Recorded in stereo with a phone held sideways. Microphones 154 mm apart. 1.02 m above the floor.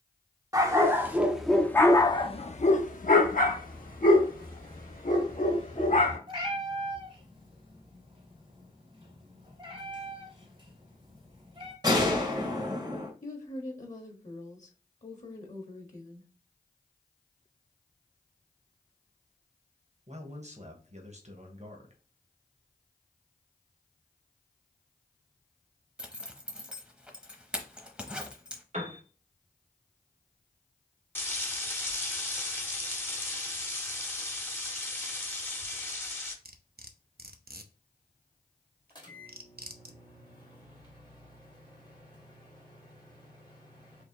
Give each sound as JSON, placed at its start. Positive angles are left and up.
{"t": 0.5, "sound": "a dog barking", "side_deg": -20, "distance_m": 1.0}
{"t": 6.3, "sound": "a cat meowing", "side_deg": -30, "distance_m": 2.5}
{"t": 11.8, "sound": "a gunshot", "side_deg": -25, "distance_m": 1.4}
{"t": 13.2, "sound": "a woman speaking", "side_deg": 50, "distance_m": 1.3}
{"t": 20.1, "sound": "a man speaking", "side_deg": -45, "distance_m": 1.1}
{"t": 26.0, "sound": "a zipper", "side_deg": -5, "distance_m": 0.9}
{"t": 28.7, "sound": "a piano", "side_deg": -50, "distance_m": 1.9}
{"t": 31.1, "sound": "frying", "side_deg": 15, "distance_m": 0.8}
{"t": 36.5, "sound": "cutlery clinking", "side_deg": -85, "distance_m": 0.6}
{"t": 38.9, "sound": "a microwave", "side_deg": 30, "distance_m": 1.8}